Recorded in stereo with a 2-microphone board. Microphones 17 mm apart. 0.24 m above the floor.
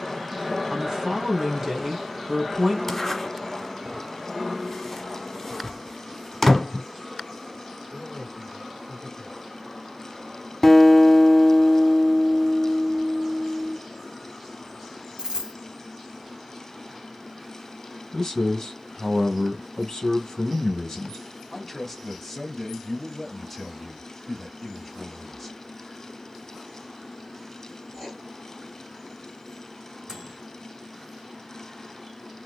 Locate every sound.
0.7 s a woman speaking: 20° right (ahead or behind), 1.9 m
2.9 s a zipper: 20° left (ahead or behind), 1.1 m
7.9 s a man speaking: 10° left (ahead or behind), 2.5 m
10.6 s a guitar: 15° left (ahead or behind), 0.6 m
15.2 s a dropped coin: 55° right (ahead or behind), 1.2 m
18.1 s a man speaking: 45° left (ahead or behind), 1.5 m
21.5 s a man speaking: 20° left (ahead or behind), 1.0 m
27.9 s writing: 20° right (ahead or behind), 2 m
30.1 s a microwave: 35° right (ahead or behind), 1.8 m